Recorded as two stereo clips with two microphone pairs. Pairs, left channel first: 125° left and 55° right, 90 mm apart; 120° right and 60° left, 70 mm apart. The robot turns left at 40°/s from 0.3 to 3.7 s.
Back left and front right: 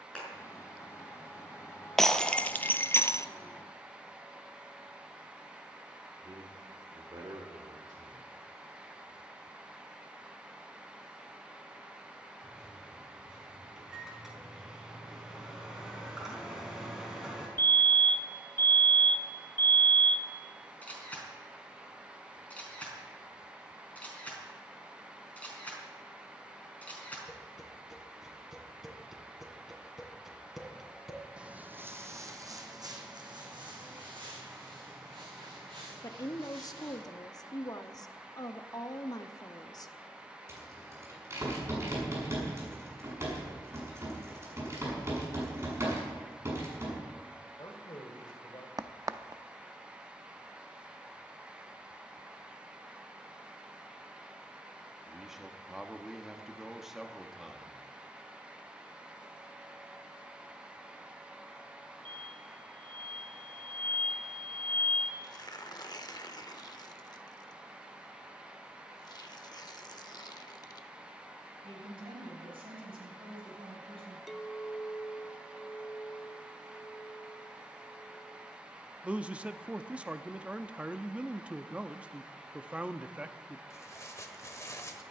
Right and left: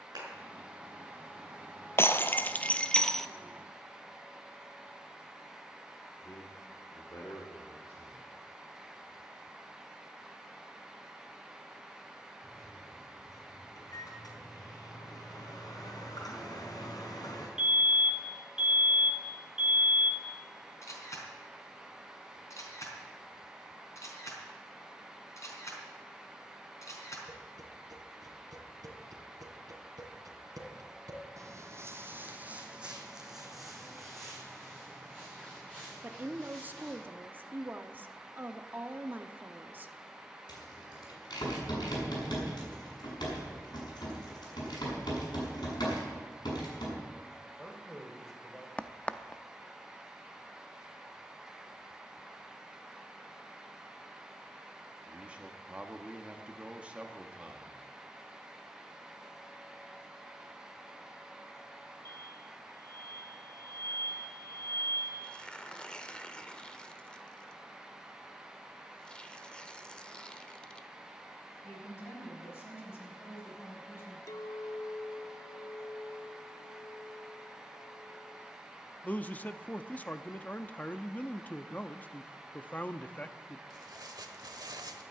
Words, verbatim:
The better over time. But in those school days he was, of all my foes, Okay, goodbye. We shall probably have to go several times. A contender is sentence imposed upon a person. Those who set forth this argument are entirely willing to acknowledge the profound effect which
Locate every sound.
0.1 s a clap: 45° left, 6.5 m
2.0 s breaking glass: 155° right, 0.8 m; by 3.3 s 155° left, 0.8 m
6.2 s a man speaking: 80° right, 1.8 m
12.4 s a microwave: 140° right, 4.5 m
17.6 s a fire alarm: 120° left, 1.7 m
20.8 s a camera shutter: 160° right, 4 m
27.3 s tapping: 35° left, 2.5 m
31.4 s footsteps: 25° left, 1.9 m; by 37.0 s 45° right, 5.5 m
36.0 s a woman speaking: 110° left, 0.8 m
40.5 s a rattle: 115° right, 6.5 m
47.4 s a man speaking: 155° left, 2 m
48.8 s a crack: 55° right, 0.5 m
55.1 s a man speaking: 25° left, 1.1 m
62.0 s an explosion: 165° right, 2 m
65.2 s tearing paper: 165° left, 0.8 m
71.6 s a woman speaking: 65° right, 4.5 m
74.3 s a clink: 145° right, 0.8 m
79.0 s a man speaking: 115° right, 0.5 m
83.7 s tearing paper: 70° left, 1.4 m